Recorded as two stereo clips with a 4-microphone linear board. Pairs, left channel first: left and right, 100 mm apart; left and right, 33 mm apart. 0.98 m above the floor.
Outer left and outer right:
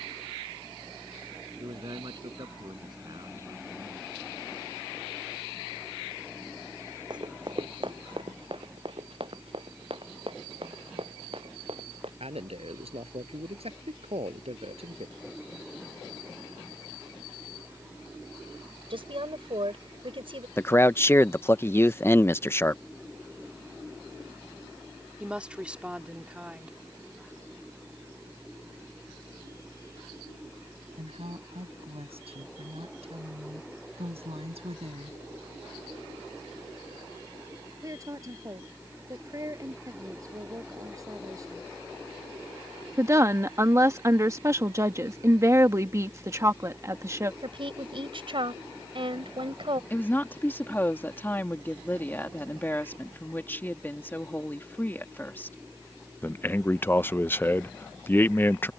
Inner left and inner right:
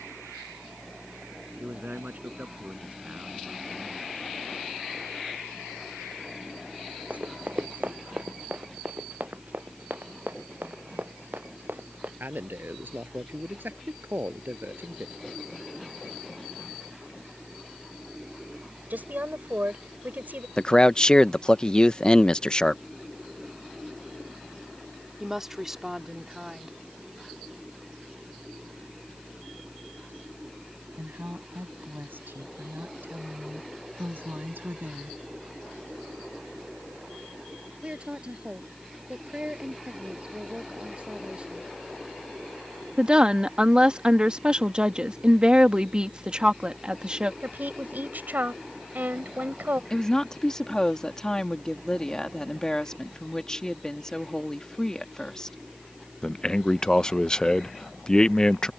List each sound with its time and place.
1.6 s a man speaking: 50° right (ahead or behind)
7.1 s running footsteps: 50° right (ahead or behind); by 12.1 s 70° right (ahead or behind)
12.2 s a man speaking: 85° right
18.9 s a woman speaking: 65° right (ahead or behind)
20.6 s a man speaking: 25° left (ahead or behind)
25.2 s a woman speaking: 10° right (ahead or behind)
31.0 s a woman speaking: 90° right
37.8 s a woman speaking: 35° right (ahead or behind)
43.0 s a woman speaking: 30° right (ahead or behind)
47.4 s a woman speaking: 60° right (ahead or behind)
49.9 s a woman speaking: 20° left (ahead or behind)
56.2 s a man speaking: 20° left (ahead or behind)